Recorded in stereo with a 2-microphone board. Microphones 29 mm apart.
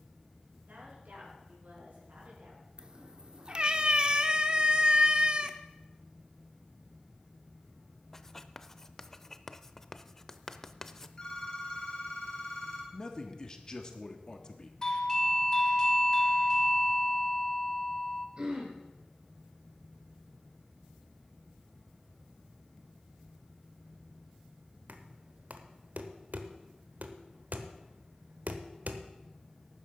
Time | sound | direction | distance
0.7 | a woman speaking | 80° right | 7.5 m
2.8 | a cat meowing | 35° right (ahead or behind) | 0.7 m
8.1 | writing | 15° left (ahead or behind) | 0.6 m
11.2 | a phone ringing | 25° left (ahead or behind) | 2.5 m
12.9 | a man speaking | 25° left (ahead or behind) | 1.2 m
14.8 | a doorbell | 20° left (ahead or behind) | 1.3 m
18.4 | throat clearing | 35° right (ahead or behind) | 3 m
24.9 | knocking | 70° right (ahead or behind) | 1.1 m